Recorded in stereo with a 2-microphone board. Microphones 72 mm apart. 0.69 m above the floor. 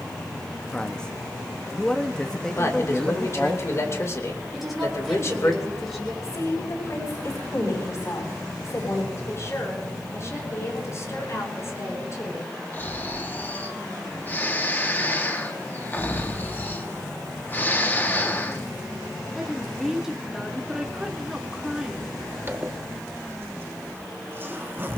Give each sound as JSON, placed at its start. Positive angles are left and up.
{"t": 0.7, "sound": "a man speaking", "side_deg": 10, "distance_m": 1.0}
{"t": 2.6, "sound": "a man speaking", "side_deg": 40, "distance_m": 2.5}
{"t": 4.5, "sound": "a woman speaking", "side_deg": 0, "distance_m": 7.0}
{"t": 6.2, "sound": "a woman speaking", "side_deg": 45, "distance_m": 5.5}
{"t": 9.2, "sound": "a woman speaking", "side_deg": 40, "distance_m": 7.0}
{"t": 12.7, "sound": "snoring", "side_deg": 25, "distance_m": 1.4}
{"t": 19.4, "sound": "a woman speaking", "side_deg": -5, "distance_m": 1.7}
{"t": 22.5, "sound": "a zipper", "side_deg": -30, "distance_m": 1.1}